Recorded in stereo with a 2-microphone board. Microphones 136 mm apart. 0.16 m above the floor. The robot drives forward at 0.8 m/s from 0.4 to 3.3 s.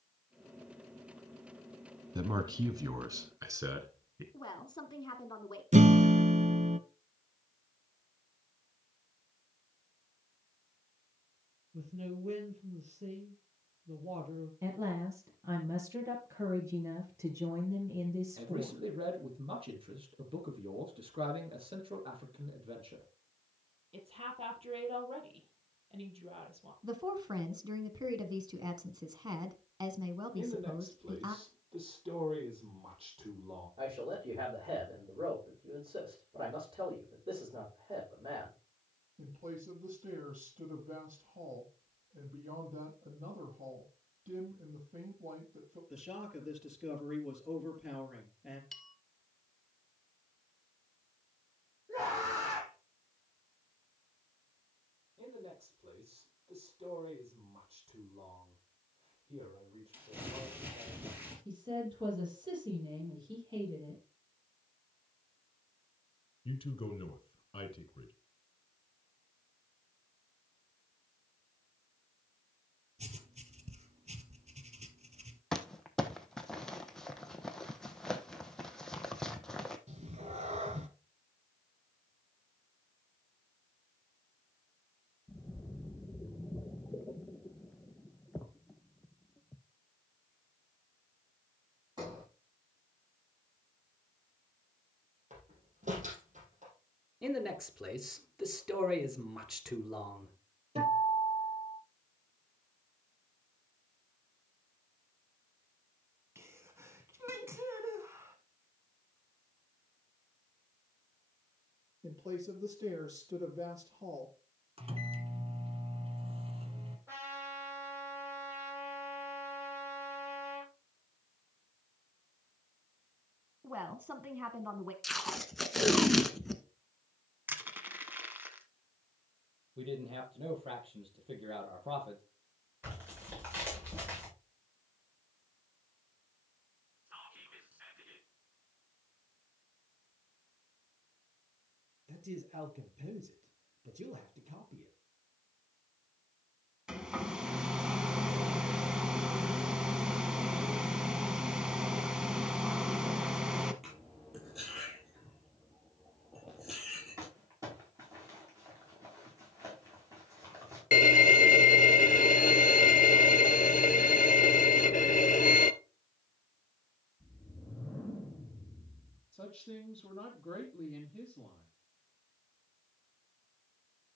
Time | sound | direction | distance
2.1 | a man speaking | 30° right (ahead or behind) | 1.2 m
4.3 | a woman speaking | 35° left (ahead or behind) | 1.5 m
5.7 | a guitar | 65° right (ahead or behind) | 0.5 m
11.7 | a man speaking | 60° right (ahead or behind) | 3 m
14.6 | a woman speaking | 20° right (ahead or behind) | 3 m
18.4 | a man speaking | 45° right (ahead or behind) | 3 m
23.9 | a woman speaking | 45° right (ahead or behind) | 3.5 m
26.8 | a woman speaking | 30° right (ahead or behind) | 1.4 m
30.4 | a man speaking | 45° right (ahead or behind) | 6 m
33.8 | a man speaking | 40° right (ahead or behind) | 8 m
39.2 | a woman speaking | 70° right (ahead or behind) | 4.5 m
45.9 | a man speaking | 5° right (ahead or behind) | 4 m
48.7 | a bell | centre (ahead or behind) | 1.2 m
51.9 | a scream | 25° right (ahead or behind) | 8 m
55.2 | a man speaking | 45° right (ahead or behind) | 7 m
59.9 | crumpling | 15° right (ahead or behind) | 3.5 m
61.5 | a woman speaking | 35° right (ahead or behind) | 5 m
66.5 | a man speaking | 40° left (ahead or behind) | 1.7 m
73.0 | writing | 55° right (ahead or behind) | 1.0 m
75.5 | crumpling | 5° left (ahead or behind) | 1.0 m
79.9 | a cat meowing | 55° right (ahead or behind) | 1.0 m
85.3 | a splash | 10° left (ahead or behind) | 0.7 m
92.0 | a sliding door | 30° right (ahead or behind) | 8 m
95.3 | a door slam | 65° right (ahead or behind) | 4.5 m
97.2 | a man speaking | centre (ahead or behind) | 2.5 m
100.8 | a guitar | 45° right (ahead or behind) | 5.5 m
106.3 | a sneeze | 20° right (ahead or behind) | 1.3 m
112.0 | a woman speaking | 25° right (ahead or behind) | 4 m
114.8 | a microwave | 45° right (ahead or behind) | 1.4 m
117.1 | a trumpet | 20° right (ahead or behind) | 7.5 m
123.6 | a woman speaking | 15° right (ahead or behind) | 1.1 m
125.0 | tape being pulled | centre (ahead or behind) | 1.0 m
127.5 | crushing | 15° right (ahead or behind) | 1.1 m
129.8 | a man speaking | 45° right (ahead or behind) | 3.5 m
132.8 | tearing paper | 15° right (ahead or behind) | 8 m
137.1 | whispering | 10° right (ahead or behind) | 1.6 m
142.1 | a man speaking | 60° right (ahead or behind) | 2.5 m
146.9 | a hair dryer | 5° right (ahead or behind) | 1.1 m
153.8 | cutlery clinking | 5° right (ahead or behind) | 7 m
157.2 | crumpling | 25° right (ahead or behind) | 7.5 m
160.9 | a violin | 80° left | 0.5 m
167.2 | a whoosh | 5° left (ahead or behind) | 2.5 m
169.3 | a woman speaking | 5° left (ahead or behind) | 3.5 m